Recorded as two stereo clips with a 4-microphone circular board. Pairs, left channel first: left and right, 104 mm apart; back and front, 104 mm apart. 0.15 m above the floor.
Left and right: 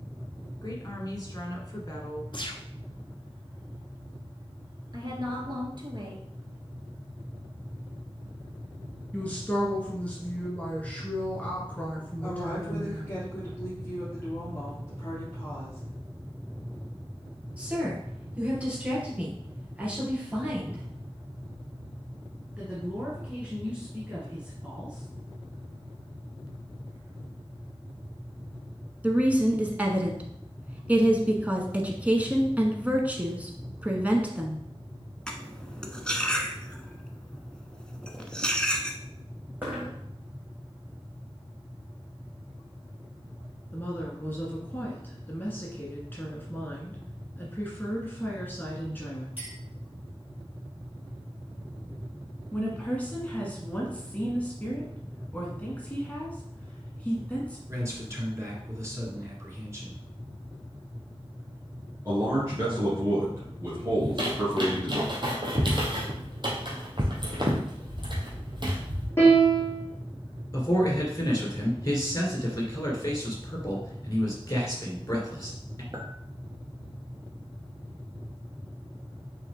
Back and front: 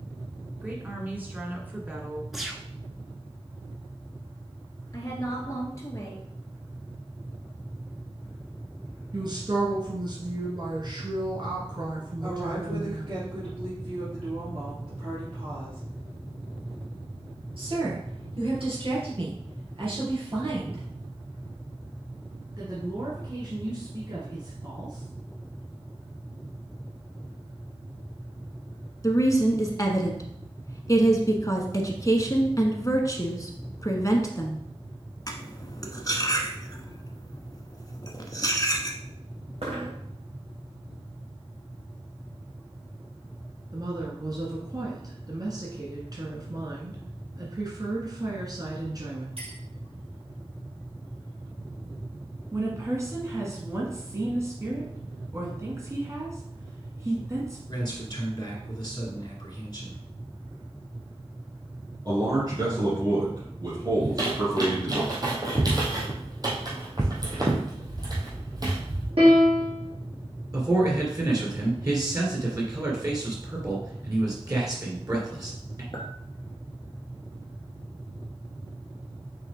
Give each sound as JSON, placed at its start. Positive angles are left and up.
{"t": 0.6, "sound": "a woman speaking", "azimuth_deg": 65, "distance_m": 1.5}
{"t": 2.3, "sound": "a gunshot", "azimuth_deg": 90, "distance_m": 0.8}
{"t": 4.9, "sound": "a woman speaking", "azimuth_deg": -125, "distance_m": 2.0}
{"t": 9.1, "sound": "a man speaking", "azimuth_deg": 20, "distance_m": 1.8}
{"t": 12.2, "sound": "a woman speaking", "azimuth_deg": 25, "distance_m": 3.5}
{"t": 17.6, "sound": "a woman speaking", "azimuth_deg": -15, "distance_m": 3.5}
{"t": 22.6, "sound": "a woman speaking", "azimuth_deg": -20, "distance_m": 1.9}
{"t": 29.0, "sound": "a woman speaking", "azimuth_deg": -155, "distance_m": 1.2}
{"t": 35.3, "sound": "cutlery clinking", "azimuth_deg": 165, "distance_m": 0.9}
{"t": 39.6, "sound": "a dropped coin", "azimuth_deg": -20, "distance_m": 4.0}
{"t": 43.7, "sound": "a woman speaking", "azimuth_deg": 25, "distance_m": 1.8}
{"t": 49.4, "sound": "a clink", "azimuth_deg": -20, "distance_m": 4.0}
{"t": 52.5, "sound": "a woman speaking", "azimuth_deg": 25, "distance_m": 1.8}
{"t": 57.7, "sound": "a man speaking", "azimuth_deg": -145, "distance_m": 2.5}
{"t": 62.0, "sound": "a man speaking", "azimuth_deg": -35, "distance_m": 2.5}
{"t": 64.0, "sound": "a squeak", "azimuth_deg": -50, "distance_m": 2.0}
{"t": 69.2, "sound": "a piano", "azimuth_deg": 25, "distance_m": 3.5}
{"t": 70.5, "sound": "a man speaking", "azimuth_deg": 45, "distance_m": 2.5}
{"t": 75.9, "sound": "a clink", "azimuth_deg": -140, "distance_m": 1.6}